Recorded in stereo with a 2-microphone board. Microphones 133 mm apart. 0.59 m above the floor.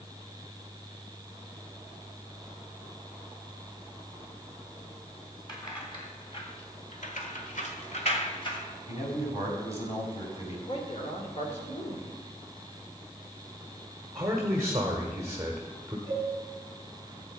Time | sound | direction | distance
5.5 | keys jangling | 30° left (ahead or behind) | 3.5 m
8.9 | a man speaking | 50° left (ahead or behind) | 3.5 m
10.7 | a man speaking | 50° left (ahead or behind) | 2 m
14.2 | a man speaking | 20° right (ahead or behind) | 1.5 m
16.1 | a cowbell | 30° left (ahead or behind) | 6 m